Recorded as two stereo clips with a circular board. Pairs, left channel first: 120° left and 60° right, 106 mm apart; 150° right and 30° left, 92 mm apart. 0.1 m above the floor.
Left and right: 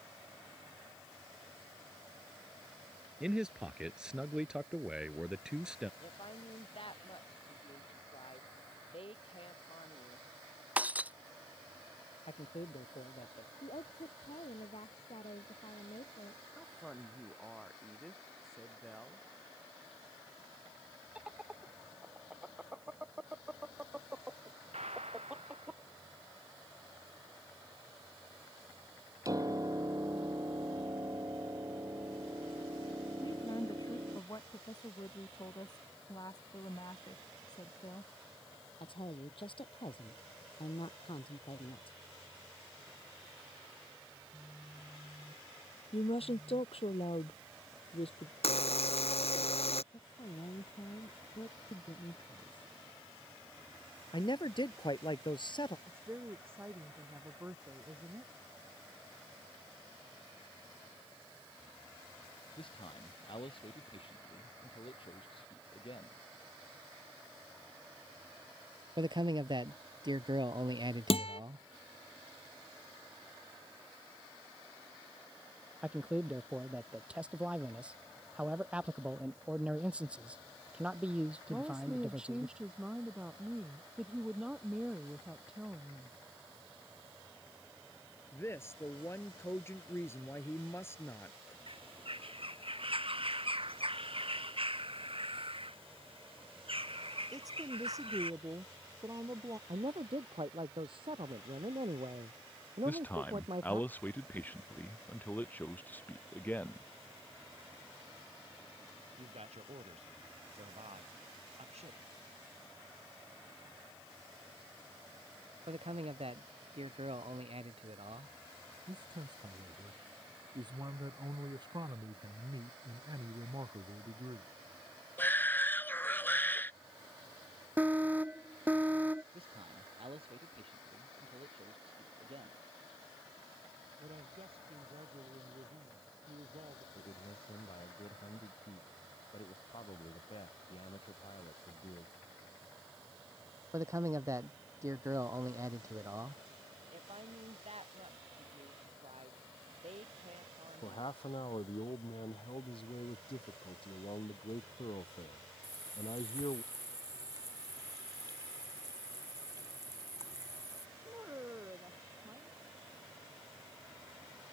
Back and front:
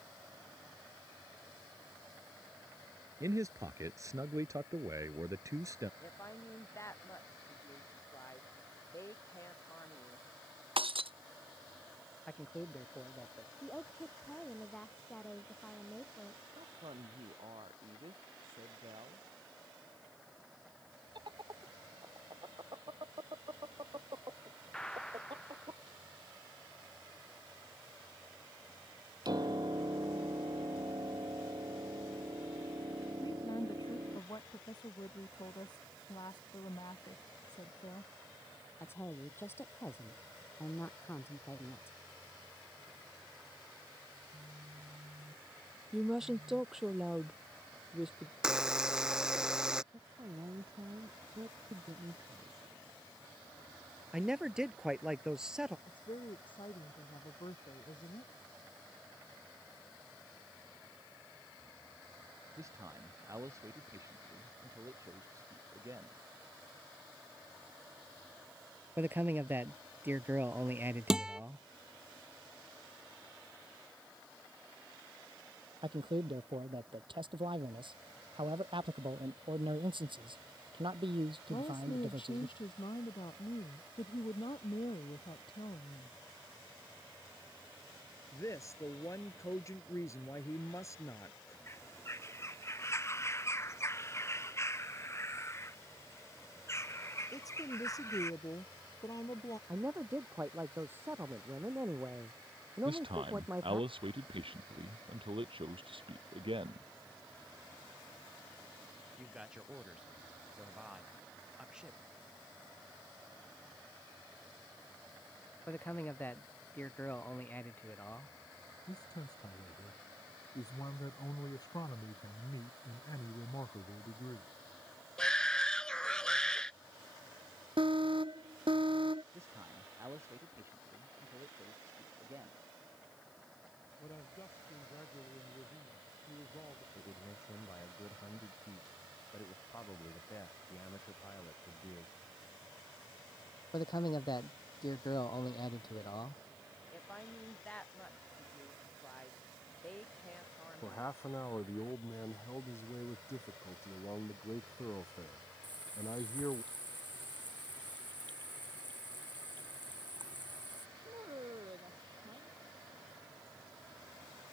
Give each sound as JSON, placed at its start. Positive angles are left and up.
{"t": 3.2, "sound": "a man speaking", "azimuth_deg": 15}
{"t": 6.0, "sound": "a woman speaking", "azimuth_deg": 150}
{"t": 10.8, "sound": "breaking glass", "azimuth_deg": 15}
{"t": 12.3, "sound": "a man speaking", "azimuth_deg": 125}
{"t": 13.6, "sound": "a woman speaking", "azimuth_deg": 130}
{"t": 16.6, "sound": "a woman speaking", "azimuth_deg": 35}
{"t": 21.1, "sound": "laughter", "azimuth_deg": 15}
{"t": 24.7, "sound": "a gunshot", "azimuth_deg": -70}
{"t": 29.2, "sound": "a piano", "azimuth_deg": -10}
{"t": 33.2, "sound": "a woman speaking", "azimuth_deg": 170}
{"t": 38.8, "sound": "a woman speaking", "azimuth_deg": 145}
{"t": 44.1, "sound": "a phone buzzing", "azimuth_deg": 55}
{"t": 45.9, "sound": "a woman speaking", "azimuth_deg": 115}
{"t": 48.4, "sound": "a buzzer", "azimuth_deg": 110}
{"t": 49.9, "sound": "a woman speaking", "azimuth_deg": 80}
{"t": 54.1, "sound": "a man speaking", "azimuth_deg": 110}
{"t": 55.9, "sound": "a woman speaking", "azimuth_deg": -130}
{"t": 62.6, "sound": "a man speaking", "azimuth_deg": 85}
{"t": 69.0, "sound": "a man speaking", "azimuth_deg": -35}
{"t": 71.1, "sound": "a guitar", "azimuth_deg": 110}
{"t": 75.8, "sound": "a man speaking", "azimuth_deg": 20}
{"t": 81.5, "sound": "a woman speaking", "azimuth_deg": -145}
{"t": 88.3, "sound": "a woman speaking", "azimuth_deg": 175}
{"t": 91.7, "sound": "a bird", "azimuth_deg": -90}
{"t": 97.3, "sound": "a woman speaking", "azimuth_deg": -110}
{"t": 99.7, "sound": "a man speaking", "azimuth_deg": -35}
{"t": 102.8, "sound": "a man speaking", "azimuth_deg": 45}
{"t": 109.2, "sound": "a man speaking", "azimuth_deg": -55}
{"t": 115.7, "sound": "a man speaking", "azimuth_deg": -80}
{"t": 118.9, "sound": "a man speaking", "azimuth_deg": -105}
{"t": 125.2, "sound": "a shout", "azimuth_deg": 145}
{"t": 127.8, "sound": "an alarm", "azimuth_deg": 15}
{"t": 129.3, "sound": "a man speaking", "azimuth_deg": -30}
{"t": 134.0, "sound": "a man speaking", "azimuth_deg": -85}
{"t": 136.9, "sound": "a man speaking", "azimuth_deg": 150}
{"t": 143.7, "sound": "a man speaking", "azimuth_deg": -120}
{"t": 146.9, "sound": "a woman speaking", "azimuth_deg": -75}
{"t": 150.8, "sound": "a man speaking", "azimuth_deg": 150}
{"t": 155.6, "sound": "a running tap", "azimuth_deg": -5}
{"t": 161.0, "sound": "a woman speaking", "azimuth_deg": 0}